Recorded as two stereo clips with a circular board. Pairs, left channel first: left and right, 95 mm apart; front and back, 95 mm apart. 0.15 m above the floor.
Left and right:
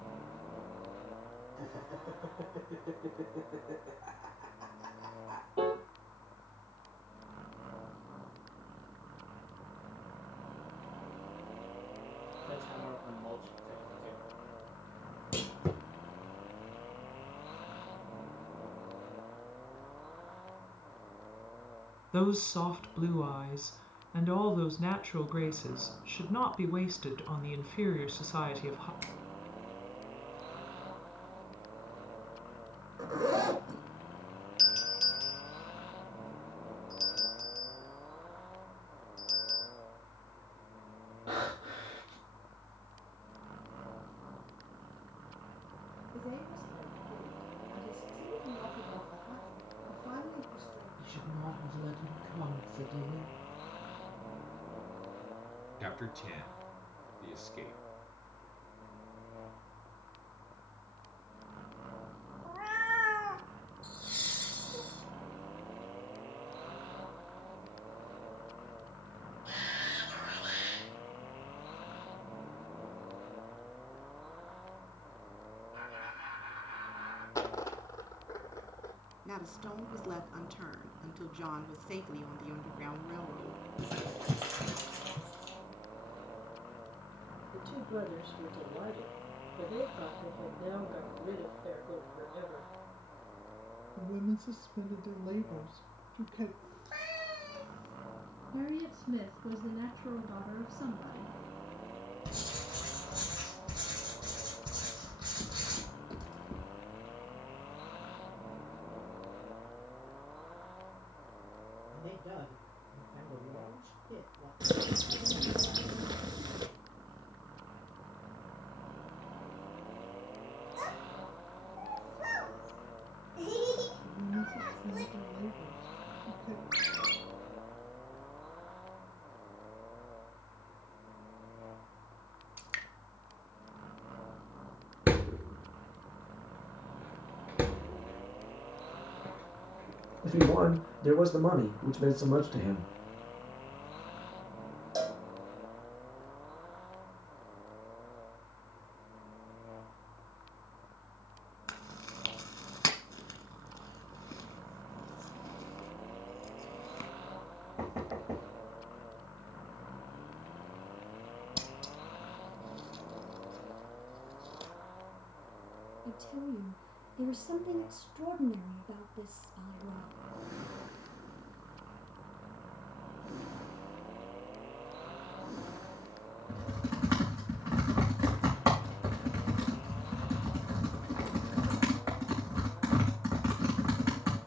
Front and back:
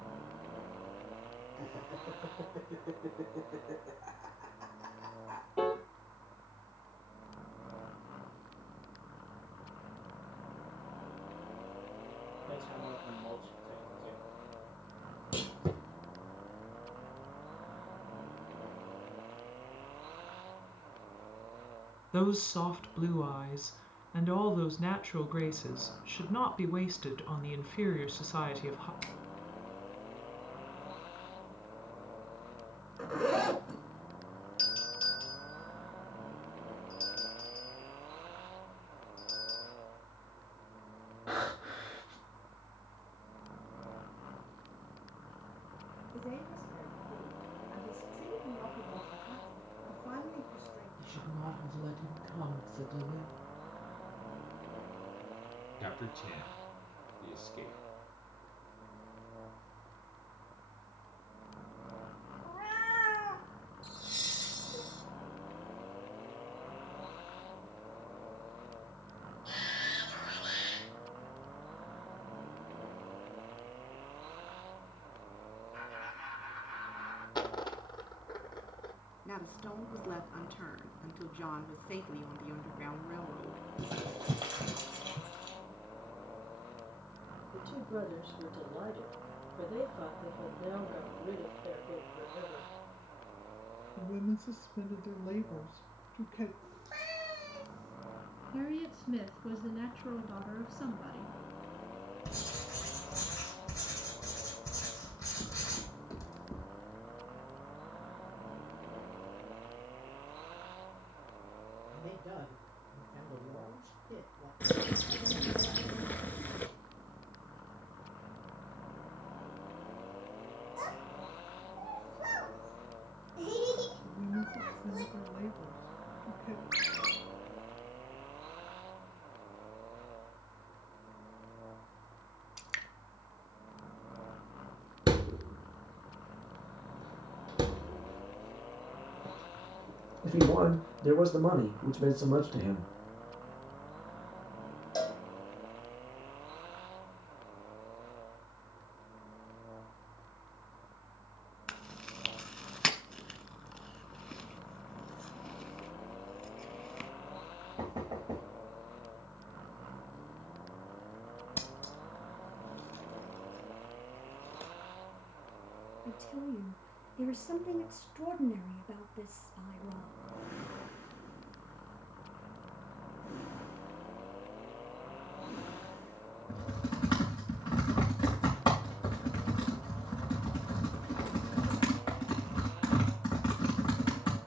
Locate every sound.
1.6 s laughter: 130° right, 7 m; by 5.5 s 115° right, 3.5 m
5.6 s a piano: 90° right, 1.5 m
12.5 s hammering: 150° right, 6.5 m
15.3 s a clunk: 20° left, 2.5 m
22.1 s a woman speaking: 40° left, 1.4 m
29.0 s a finger snap: 65° right, 0.9 m
33.0 s a zipper: 80° right, 1.3 m
34.6 s a doorbell: straight ahead, 4.5 m
41.3 s breathing: 95° right, 5 m
46.1 s a woman speaking: 70° right, 3 m
51.0 s a woman speaking: 115° right, 5 m
55.8 s a man speaking: straight ahead, 3 m
62.5 s a cat meowing: 10° right, 1.9 m
63.8 s laughter: 25° left, 2.5 m
69.5 s a shout: 20° right, 6 m
75.7 s laughter: 95° right, 4 m
77.3 s a dropped coin: 35° left, 1.0 m
79.2 s a woman speaking: 20° right, 1.3 m
83.8 s crumpling: 145° right, 4 m
87.5 s a woman speaking: 110° right, 5.5 m
94.0 s a woman speaking: 50° right, 2.5 m
96.6 s a cat meowing: 130° right, 3.5 m
98.5 s a woman speaking: 95° right, 1.3 m
102.2 s writing: 55° right, 4.5 m
105.0 s footsteps: 65° right, 4 m; by 106.7 s 45° right, 4 m
111.9 s a man speaking: 130° right, 4 m
114.6 s a bird: 65° right, 0.9 m
120.8 s a child speaking: 140° right, 6.5 m
124.0 s a woman speaking: 65° right, 2.5 m
126.7 s a ringtone: 130° right, 1.3 m
132.6 s dripping: 100° right, 1.0 m
135.1 s a thud: 160° right, 0.9 m
140.2 s a man speaking: 135° right, 5.5 m
144.9 s a cowbell: 40° right, 1.8 m
151.7 s chewing: 75° left, 1.1 m
157.8 s knocking: 140° right, 7.5 m
161.6 s scissors: 70° right, 0.9 m
166.1 s a woman speaking: 70° right, 3 m
170.3 s a whoosh: 55° right, 2.5 m
176.5 s typing on a keyboard: 35° right, 4.5 m